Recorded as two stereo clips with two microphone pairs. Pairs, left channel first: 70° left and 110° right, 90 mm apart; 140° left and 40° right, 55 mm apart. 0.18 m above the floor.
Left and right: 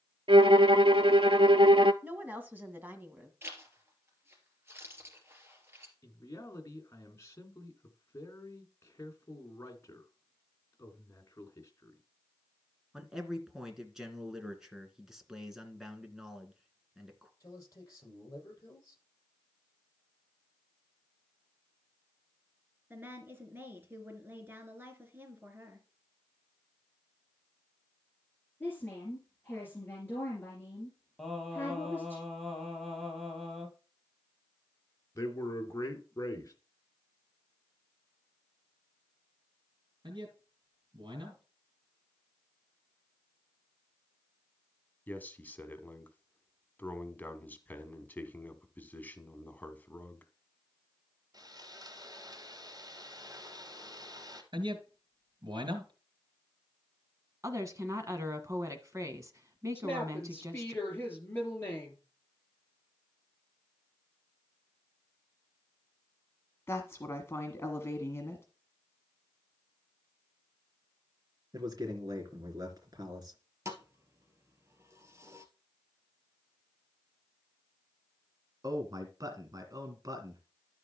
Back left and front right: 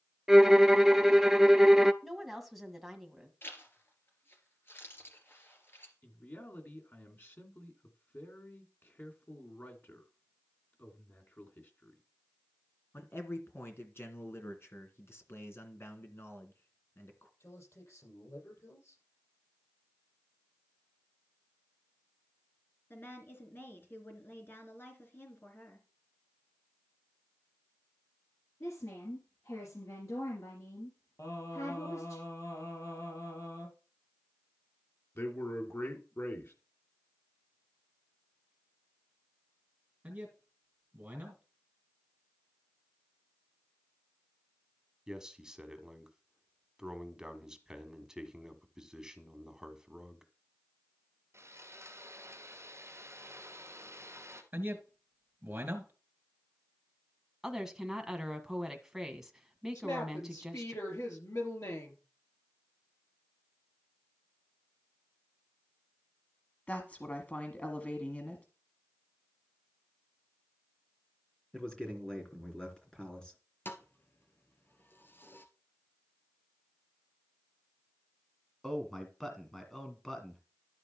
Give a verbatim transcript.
No one else was in the dining room. In reality, I am simply a very careful writer of natural history. On every point of general literature he displays unbounded knowledge, and a Shall us take some liver pills? The man isn't made who wouldn't lay down the life of him for her. This man, Harrison Van Doren by name, had what was... They were a great race. And yet, why not? Yes, he said at length, throwing down his pen and taking up a position on the hearth rug. And yet, why not? Others cannot utter a poetic phrase, make Snap a romantic and speed gesture. Are his middle name. That's what I find elevating in it. It was getting late when we left the palace. Oh, my button, my own button.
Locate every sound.
0.3 s a violin: 120° right, 0.6 m
2.0 s a woman speaking: 125° right, 1.7 m
3.4 s a zipper: 175° right, 3 m
6.0 s a man speaking: 115° left, 2.5 m
12.9 s a man speaking: 165° left, 2 m
17.4 s a man speaking: 120° left, 6 m
22.9 s a woman speaking: 175° right, 3 m
28.6 s a woman speaking: 135° left, 3.5 m
31.2 s singing: 155° left, 5 m
35.1 s a man speaking: 115° left, 3 m
40.0 s a man speaking: 100° right, 3 m
45.1 s a man speaking: 30° left, 1.2 m
51.3 s sawing: 70° right, 2.0 m
54.5 s a man speaking: 90° right, 2.5 m
57.4 s a woman speaking: 115° right, 1.3 m
59.8 s a woman speaking: 130° left, 4.5 m
66.7 s a woman speaking: 100° left, 1.4 m
71.5 s a man speaking: 145° right, 3 m
73.7 s a thud: 170° right, 1.5 m
78.6 s a man speaking: 135° right, 1.6 m